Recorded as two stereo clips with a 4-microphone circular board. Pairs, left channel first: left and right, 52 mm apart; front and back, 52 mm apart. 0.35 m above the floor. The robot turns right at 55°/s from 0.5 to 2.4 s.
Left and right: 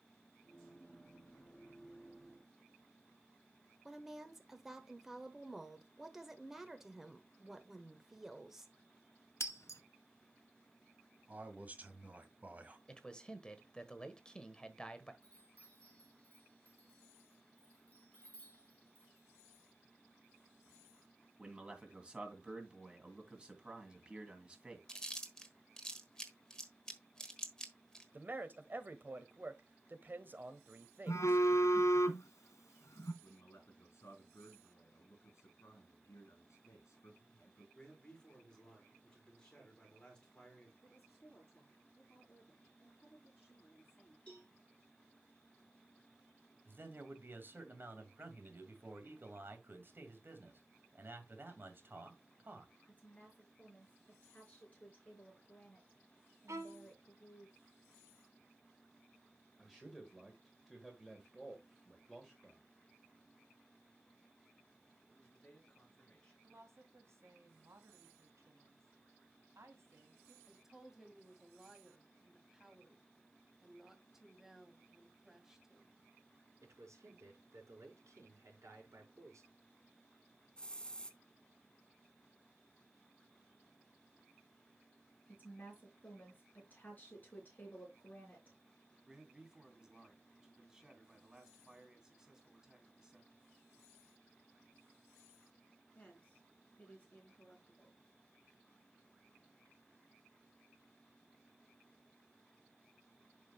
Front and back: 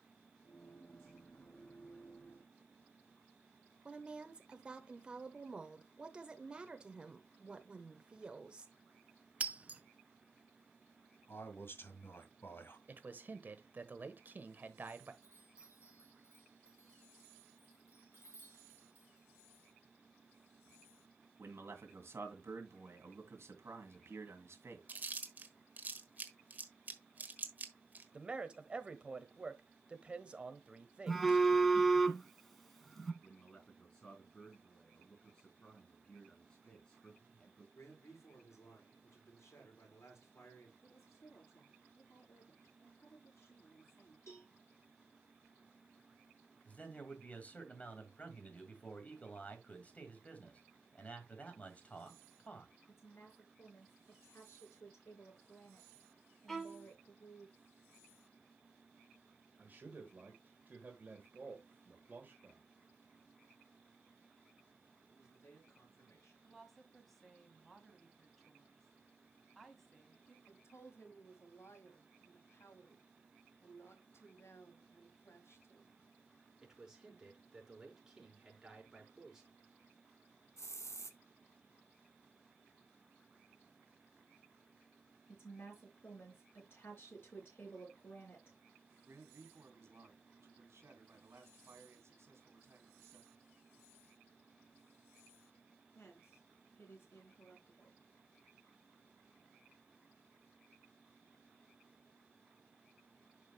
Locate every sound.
3.9 s a woman speaking: 160° right, 1.1 m
9.4 s breaking glass: 115° left, 0.7 m
11.3 s a man speaking: 35° right, 1.9 m
12.9 s a man speaking: 155° left, 1.2 m
15.2 s a chime: 25° left, 2.5 m
21.4 s a man speaking: 155° right, 2 m
24.9 s chewing: 160° left, 1.3 m
28.1 s a man speaking: 125° right, 1.2 m
31.1 s a phone buzzing: 85° left, 1.2 m
33.2 s a man speaking: 65° left, 3.5 m
37.8 s a man speaking: 20° left, 6.5 m
40.8 s a woman speaking: 35° left, 6.5 m
44.3 s a cowbell: 20° left, 6 m
46.6 s a man speaking: 55° right, 2.5 m
52.9 s a woman speaking: 30° left, 5 m
56.5 s a violin: 85° right, 2 m
59.6 s a man speaking: 175° right, 1.7 m
65.1 s a man speaking: 20° left, 6.5 m
66.4 s a woman speaking: 90° right, 2.5 m
70.5 s a woman speaking: 10° right, 2.5 m
76.6 s a man speaking: 105° right, 5 m
80.6 s a hiss: 20° left, 0.6 m
85.3 s a woman speaking: 35° left, 5.5 m
89.1 s a man speaking: 165° right, 2.5 m
96.0 s a woman speaking: 30° left, 4.5 m